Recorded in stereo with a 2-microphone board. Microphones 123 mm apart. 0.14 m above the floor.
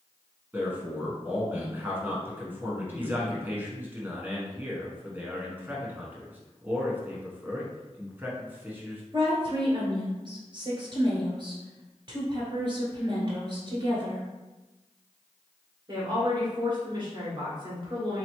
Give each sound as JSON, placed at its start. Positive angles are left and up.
{"t": 0.5, "sound": "a man speaking", "side_deg": -15, "distance_m": 1.2}
{"t": 3.0, "sound": "a man speaking", "side_deg": -15, "distance_m": 1.1}
{"t": 9.1, "sound": "a woman speaking", "side_deg": -40, "distance_m": 1.8}
{"t": 15.9, "sound": "a woman speaking", "side_deg": -40, "distance_m": 1.8}